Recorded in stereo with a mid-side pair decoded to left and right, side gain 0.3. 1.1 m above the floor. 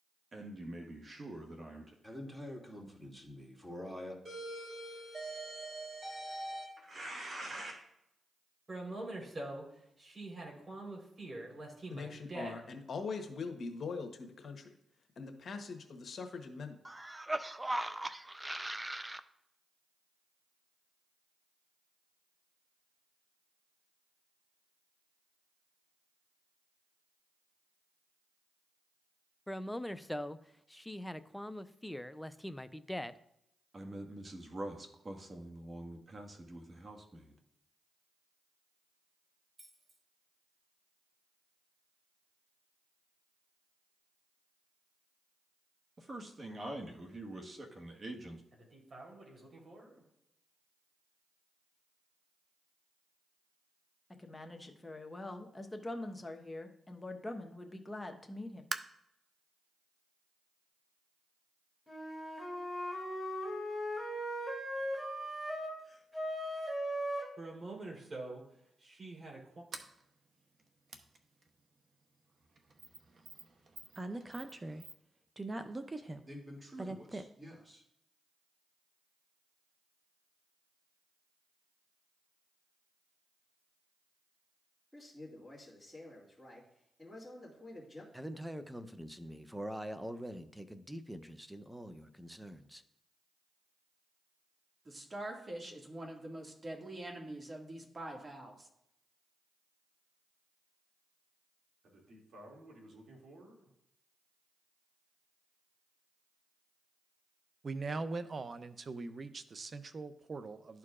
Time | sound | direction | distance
0.3 | a man speaking | 40° right | 1.1 m
2.0 | a man speaking | straight ahead | 2.5 m
4.2 | a doorbell | 35° right | 3 m
6.8 | tearing paper | 45° right | 2.5 m
8.7 | a man speaking | 35° right | 4 m
11.9 | a man speaking | 65° left | 1.1 m
16.9 | a cough | 10° right | 0.6 m
29.5 | a man speaking | 15° left | 0.5 m
33.7 | a man speaking | 35° right | 1.7 m
39.6 | keys jangling | 45° right | 2.5 m
46.0 | a man speaking | 40° right | 1.5 m
48.5 | a man speaking | 45° right | 3.5 m
54.1 | a woman speaking | 25° left | 1.1 m
58.7 | tapping | 30° right | 0.5 m
61.9 | a flute | 5° left | 3 m
67.4 | a man speaking | 40° right | 3.5 m
69.7 | a sliding door | 50° right | 0.8 m
74.0 | a woman speaking | 20° right | 0.5 m
76.2 | a man speaking | 15° right | 2.5 m
84.9 | a man speaking | straight ahead | 2.5 m
88.1 | a man speaking | straight ahead | 0.7 m
94.8 | a woman speaking | 35° right | 2 m
101.8 | a man speaking | 70° right | 2.5 m
107.6 | a man speaking | 45° right | 0.6 m